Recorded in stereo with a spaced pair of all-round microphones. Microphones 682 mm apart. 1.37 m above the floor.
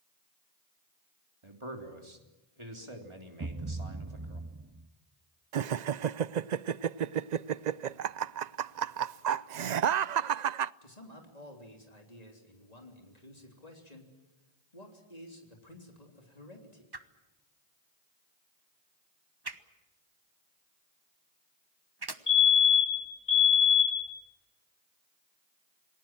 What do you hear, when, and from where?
1.4 s a man speaking: 45° right (ahead or behind), 3.5 m
3.4 s a thud: 30° right (ahead or behind), 0.8 m
5.5 s laughter: 80° right, 0.7 m
10.8 s a man speaking: 70° left (ahead or behind), 3.5 m
16.9 s a whoosh: 35° right (ahead or behind), 1.2 m
22.3 s a fire alarm: 50° left (ahead or behind), 3.5 m